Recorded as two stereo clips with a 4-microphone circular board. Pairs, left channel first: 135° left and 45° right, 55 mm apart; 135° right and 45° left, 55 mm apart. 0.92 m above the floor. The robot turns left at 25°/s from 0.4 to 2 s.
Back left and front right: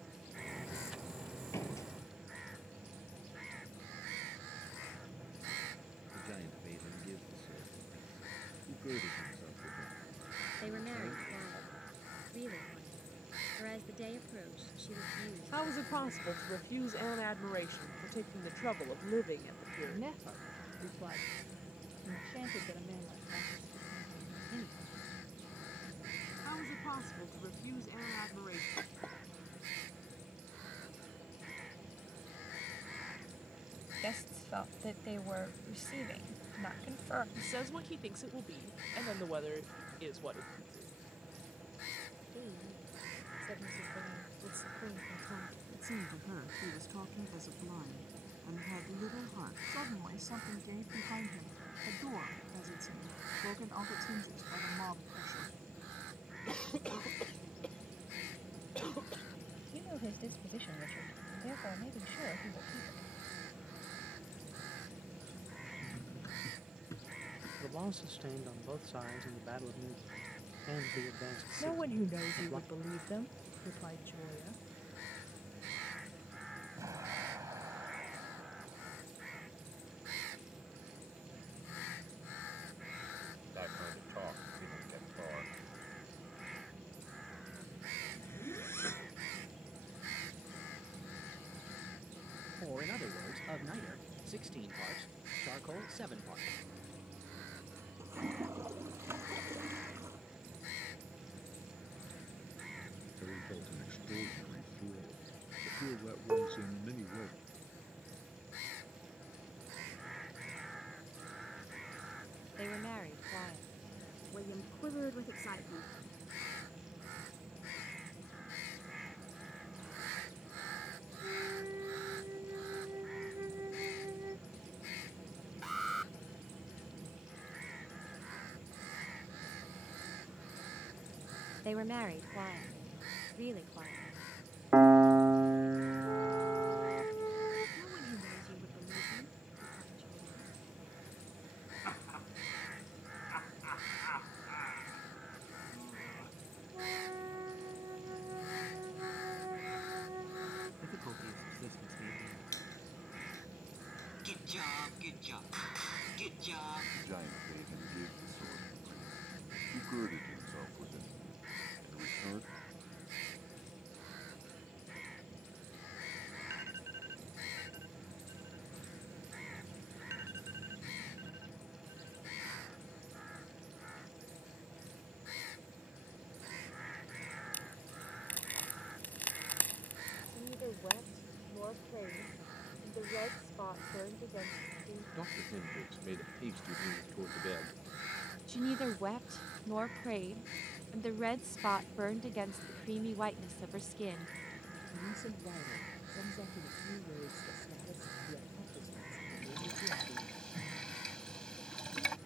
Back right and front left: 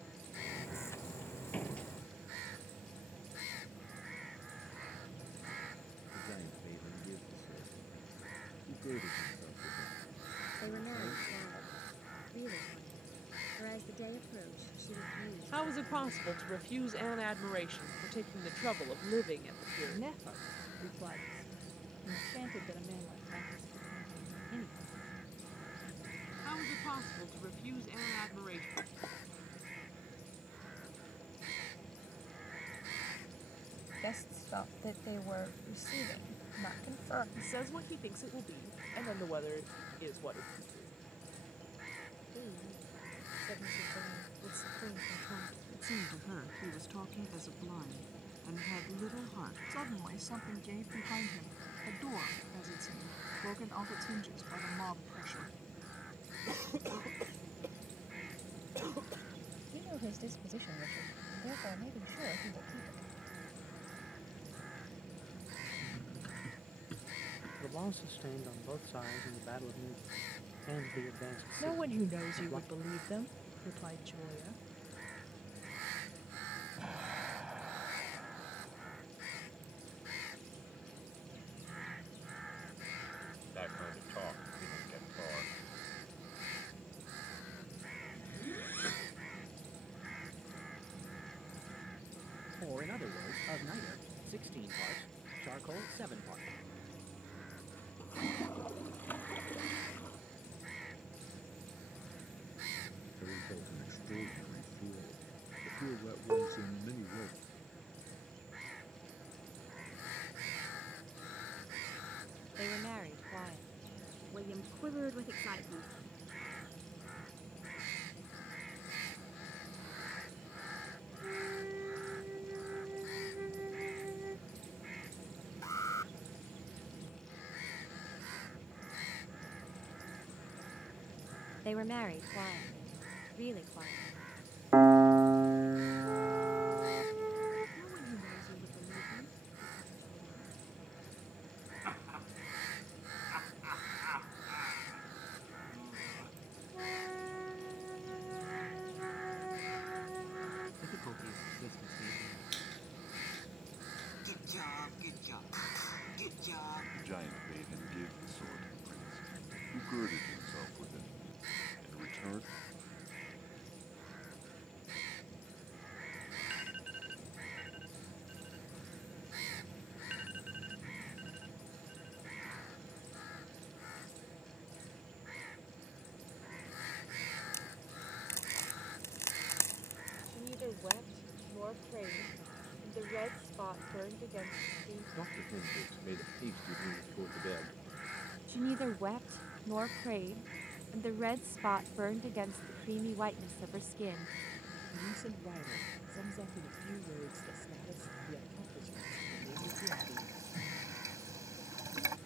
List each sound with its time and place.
1.5 s a door slam: 165° left; by 1.9 s 155° left
6.1 s a man speaking: 145° right
10.6 s a woman speaking: 120° right
15.5 s a woman speaking: 150° left
19.8 s a woman speaking: 10° right
26.4 s a woman speaking: 155° left
28.8 s a clink: 165° right
34.0 s a woman speaking: 145° right
37.4 s a woman speaking: 130° right
42.3 s a woman speaking: 90° right
45.7 s a woman speaking: 35° right
49.7 s a woman speaking: 40° right
56.5 s a cough: 70° left
59.7 s a woman speaking: 75° left
65.8 s cutlery clinking: 155° left
67.6 s a man speaking: 105° right
71.6 s a woman speaking: 130° left
76.8 s an explosion: 30° right
83.5 s a man speaking: 70° right
88.1 s a zipper: 175° left
92.6 s a man speaking: 25° left
96.5 s a toilet flushing: 80° right
103.2 s a man speaking: 155° right
106.3 s dishes clattering: 15° left
112.6 s a woman speaking: 100° left
114.3 s a woman speaking: 110° left
121.2 s a flute: 10° right
125.6 s an alarm: 135° right
131.7 s a woman speaking: 85° right
134.7 s a piano: 10° left
136.0 s a flute: 115° left
137.8 s a woman speaking: 125° right
141.8 s laughter: 95° left
146.7 s a flute: 50° right
150.8 s a man speaking: 85° right
152.5 s a squeak: 140° left
154.2 s singing: 125° right
156.9 s a man speaking: 40° right
166.5 s an alarm: 20° right
177.5 s a crack: 165° right
180.3 s a woman speaking: 130° left
185.2 s a man speaking: 140° right
188.5 s a woman speaking: 60° left
194.9 s a woman speaking: 130° left
199.4 s boiling: 60° left